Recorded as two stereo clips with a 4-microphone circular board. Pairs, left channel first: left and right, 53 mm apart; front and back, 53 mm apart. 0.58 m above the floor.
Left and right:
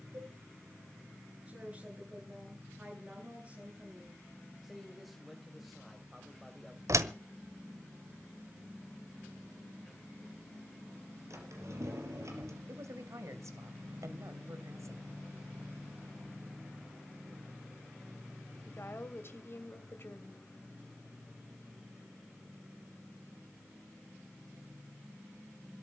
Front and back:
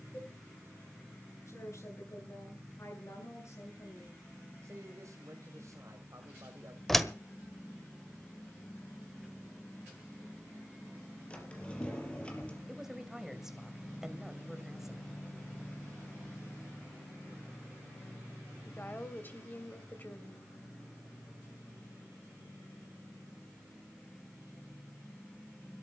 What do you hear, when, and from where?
0.1 s a cowbell: 60° right, 4 m
1.5 s a woman speaking: 25° right, 9.5 m
4.6 s a man speaking: straight behind, 2.5 m
6.9 s a door slam: 85° right, 1.3 m
11.3 s a drawer: 70° right, 4.5 m
12.7 s a man speaking: 100° right, 2.5 m
18.6 s a woman speaking: 50° left, 2 m